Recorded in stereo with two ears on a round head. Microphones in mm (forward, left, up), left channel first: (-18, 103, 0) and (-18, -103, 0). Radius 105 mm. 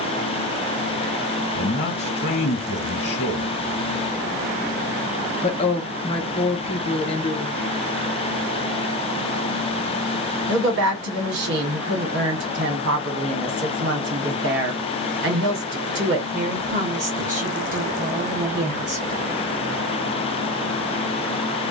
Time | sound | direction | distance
1.6 | a man speaking | 35° left (ahead or behind) | 1.4 m
5.4 | a woman speaking | 25° left (ahead or behind) | 1.0 m
10.5 | a woman speaking | 50° right (ahead or behind) | 1.5 m
16.3 | a woman speaking | 35° right (ahead or behind) | 2 m